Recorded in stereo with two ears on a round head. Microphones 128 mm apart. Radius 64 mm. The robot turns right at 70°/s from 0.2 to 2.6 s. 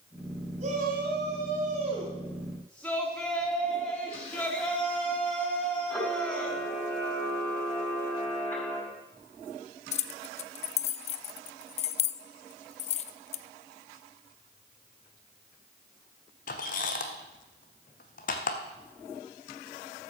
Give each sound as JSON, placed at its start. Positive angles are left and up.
{"t": 0.6, "sound": "a shout", "azimuth_deg": -135, "distance_m": 4.5}
{"t": 5.9, "sound": "a camera shutter", "side_deg": 10, "distance_m": 5.0}
{"t": 9.9, "sound": "keys jangling", "side_deg": 45, "distance_m": 0.5}
{"t": 16.5, "sound": "a squeak", "side_deg": 65, "distance_m": 1.7}